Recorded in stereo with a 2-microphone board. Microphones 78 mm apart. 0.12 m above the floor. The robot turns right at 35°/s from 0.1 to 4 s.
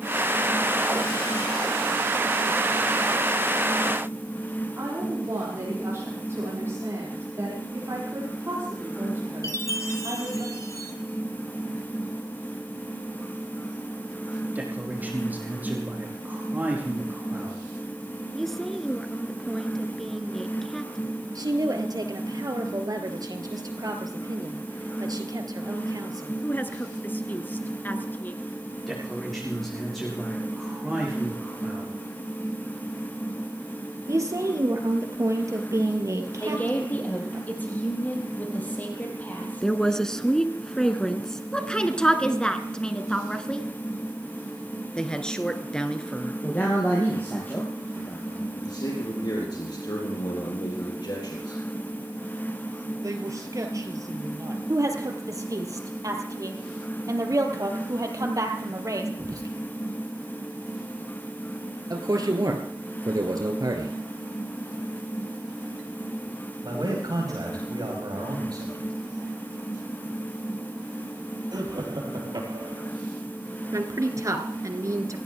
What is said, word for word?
I want Lady Usher to understand that if I could possibly go to her, I would like... Declaration was answered by a cry from the crowd. You say you were on the point of being made captain. She knew it had taken a powerful lever to change Mister Cropper's opinion, but she kept her own counsel. Who has cooked this feast? Asked he. Declaration was answered by a cry from the crowd. You say you were on the point of being made captain. They gave the oath its union with the sacred past. There was a sweet fragrance. What kind of talk is that? Demanded Thong roughly. They had short, downy fur. Well, down by me, Sancho. For the sake of appearances, Turtle went on with their objections. They were sketches in the night. Who has cooked this feast? Asked he. And the real cook, who had come back from the race. Of course you weren't, for there was no party. By way of contrast, we offer our own story. I'm pretty tough and mean to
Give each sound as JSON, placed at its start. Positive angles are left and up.
{"t": 4.8, "sound": "a woman speaking", "side_deg": -35, "distance_m": 5.5}
{"t": 9.4, "sound": "a chime", "side_deg": 45, "distance_m": 1.6}
{"t": 14.6, "sound": "a man speaking", "side_deg": -25, "distance_m": 5.5}
{"t": 18.3, "sound": "a woman speaking", "side_deg": 5, "distance_m": 1.5}
{"t": 21.4, "sound": "a woman speaking", "side_deg": -55, "distance_m": 2.0}
{"t": 26.4, "sound": "a woman speaking", "side_deg": 25, "distance_m": 1.5}
{"t": 28.9, "sound": "a man speaking", "side_deg": 0, "distance_m": 6.5}
{"t": 34.1, "sound": "a woman speaking", "side_deg": -45, "distance_m": 3.5}
{"t": 36.4, "sound": "a woman speaking", "side_deg": 25, "distance_m": 4.0}
{"t": 39.6, "sound": "a woman speaking", "side_deg": 5, "distance_m": 1.2}
{"t": 41.5, "sound": "a woman speaking", "side_deg": 10, "distance_m": 1.3}
{"t": 45.0, "sound": "a woman speaking", "side_deg": 10, "distance_m": 1.5}
{"t": 46.4, "sound": "a man speaking", "side_deg": 25, "distance_m": 4.0}
{"t": 48.6, "sound": "a man speaking", "side_deg": 65, "distance_m": 4.0}
{"t": 53.0, "sound": "a man speaking", "side_deg": -50, "distance_m": 2.5}
{"t": 54.7, "sound": "a woman speaking", "side_deg": -50, "distance_m": 3.0}
{"t": 59.2, "sound": "whispering", "side_deg": -55, "distance_m": 3.0}
{"t": 61.9, "sound": "a man speaking", "side_deg": -55, "distance_m": 2.0}
{"t": 66.6, "sound": "a man speaking", "side_deg": -60, "distance_m": 10.0}
{"t": 71.5, "sound": "laughter", "side_deg": -65, "distance_m": 4.0}
{"t": 73.7, "sound": "a woman speaking", "side_deg": -45, "distance_m": 1.8}